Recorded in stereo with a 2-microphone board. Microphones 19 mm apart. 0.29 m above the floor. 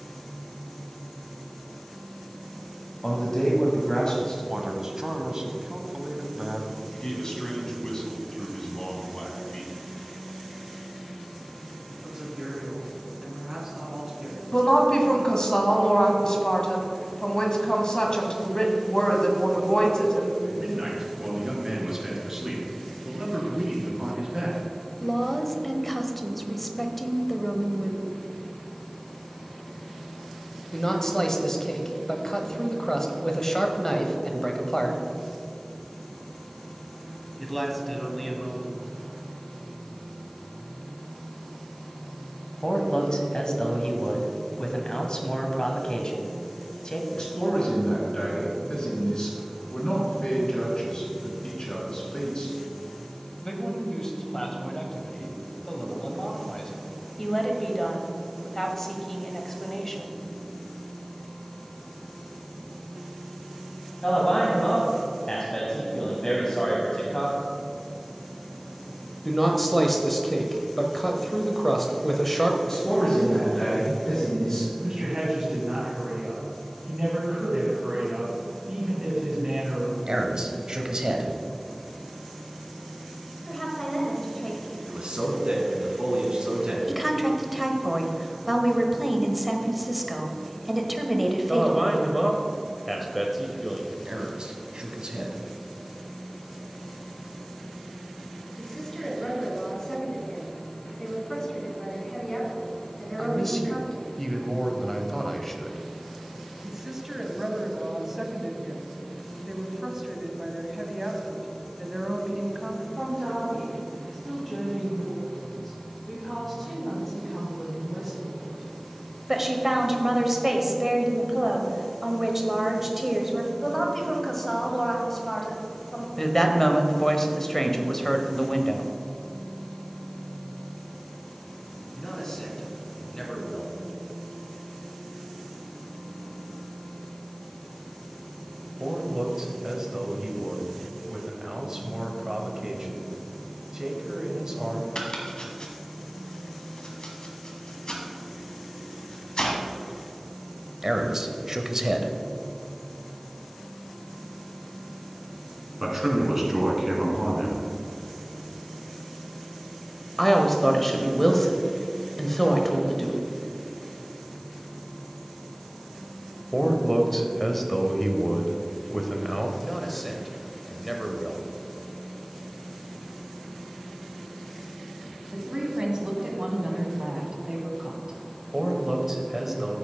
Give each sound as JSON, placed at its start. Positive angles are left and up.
{"t": 3.0, "sound": "a man speaking", "side_deg": 45, "distance_m": 1.4}
{"t": 4.5, "sound": "a man speaking", "side_deg": -35, "distance_m": 1.4}
{"t": 6.9, "sound": "a man speaking", "side_deg": 40, "distance_m": 2.5}
{"t": 12.0, "sound": "a woman speaking", "side_deg": -20, "distance_m": 3.0}
{"t": 14.5, "sound": "a woman speaking", "side_deg": 50, "distance_m": 1.7}
{"t": 20.4, "sound": "a man speaking", "side_deg": -25, "distance_m": 3.5}
{"t": 25.0, "sound": "a woman speaking", "side_deg": 10, "distance_m": 1.0}
{"t": 30.7, "sound": "a man speaking", "side_deg": 35, "distance_m": 1.1}
{"t": 37.4, "sound": "a man speaking", "side_deg": 10, "distance_m": 1.7}
{"t": 42.6, "sound": "a man speaking", "side_deg": 50, "distance_m": 1.6}
{"t": 47.1, "sound": "a man speaking", "side_deg": 55, "distance_m": 4.0}
{"t": 53.4, "sound": "a man speaking", "side_deg": 40, "distance_m": 1.7}
{"t": 57.2, "sound": "a woman speaking", "side_deg": 25, "distance_m": 1.5}
{"t": 64.0, "sound": "a man speaking", "side_deg": 40, "distance_m": 1.7}
{"t": 69.2, "sound": "a man speaking", "side_deg": 10, "distance_m": 0.9}
{"t": 72.6, "sound": "a man speaking", "side_deg": 25, "distance_m": 3.5}
{"t": 74.8, "sound": "a man speaking", "side_deg": -40, "distance_m": 2.5}
{"t": 80.1, "sound": "a man speaking", "side_deg": -40, "distance_m": 1.2}
{"t": 83.5, "sound": "a woman speaking", "side_deg": 20, "distance_m": 1.4}
{"t": 84.9, "sound": "a man speaking", "side_deg": -65, "distance_m": 3.0}
{"t": 86.9, "sound": "a woman speaking", "side_deg": 0, "distance_m": 1.1}
{"t": 91.5, "sound": "a man speaking", "side_deg": 0, "distance_m": 1.0}
{"t": 94.0, "sound": "a man speaking", "side_deg": -55, "distance_m": 1.6}
{"t": 98.6, "sound": "a woman speaking", "side_deg": 30, "distance_m": 2.5}
{"t": 103.2, "sound": "a man speaking", "side_deg": 15, "distance_m": 1.2}
{"t": 106.6, "sound": "a woman speaking", "side_deg": -15, "distance_m": 1.5}
{"t": 113.0, "sound": "a woman speaking", "side_deg": 10, "distance_m": 2.0}
{"t": 119.3, "sound": "a woman speaking", "side_deg": -15, "distance_m": 1.4}
{"t": 123.6, "sound": "a woman speaking", "side_deg": 15, "distance_m": 2.0}
{"t": 126.2, "sound": "a woman speaking", "side_deg": 25, "distance_m": 1.0}
{"t": 131.9, "sound": "a man speaking", "side_deg": 30, "distance_m": 2.5}
{"t": 138.8, "sound": "a man speaking", "side_deg": -30, "distance_m": 1.4}
{"t": 144.9, "sound": "chopping", "side_deg": 55, "distance_m": 1.6}
{"t": 150.8, "sound": "a man speaking", "side_deg": -20, "distance_m": 1.0}
{"t": 155.8, "sound": "a man speaking", "side_deg": -15, "distance_m": 2.5}
{"t": 160.2, "sound": "a woman speaking", "side_deg": 15, "distance_m": 0.9}
{"t": 166.5, "sound": "a man speaking", "side_deg": 15, "distance_m": 1.0}
{"t": 169.6, "sound": "a man speaking", "side_deg": 5, "distance_m": 0.9}
{"t": 175.3, "sound": "a woman speaking", "side_deg": -50, "distance_m": 2.0}
{"t": 178.5, "sound": "a man speaking", "side_deg": -15, "distance_m": 1.5}